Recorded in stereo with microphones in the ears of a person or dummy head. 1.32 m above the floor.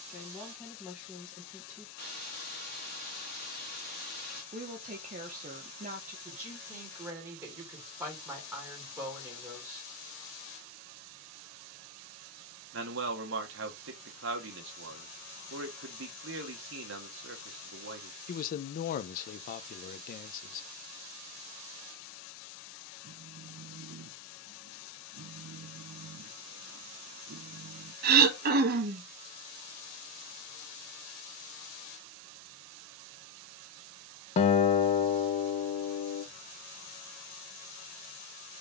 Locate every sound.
0.1 s a woman speaking: centre (ahead or behind), 1.4 m
2.0 s a hiss: 50° left (ahead or behind), 1.6 m
4.5 s a woman speaking: 35° right (ahead or behind), 0.6 m
6.2 s a man speaking: 5° right (ahead or behind), 1.9 m
12.7 s a man speaking: 65° right (ahead or behind), 1.0 m
18.3 s a man speaking: 45° left (ahead or behind), 0.5 m
23.0 s a phone buzzing: 70° right (ahead or behind), 0.6 m
28.0 s throat clearing: 45° right (ahead or behind), 0.5 m
34.4 s a guitar: 40° left (ahead or behind), 0.7 m